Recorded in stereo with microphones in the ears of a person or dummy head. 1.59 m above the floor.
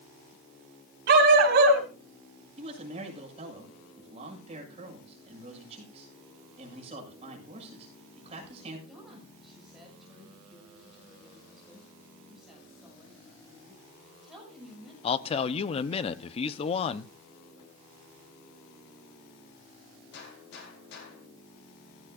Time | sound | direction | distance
1.1 | a dog barking | 55° right (ahead or behind) | 4 m
2.6 | a man speaking | 35° right (ahead or behind) | 6.5 m
8.9 | a woman speaking | 5° right (ahead or behind) | 6.5 m
15.0 | a man speaking | 30° left (ahead or behind) | 0.8 m
20.1 | a gunshot | 55° left (ahead or behind) | 4.5 m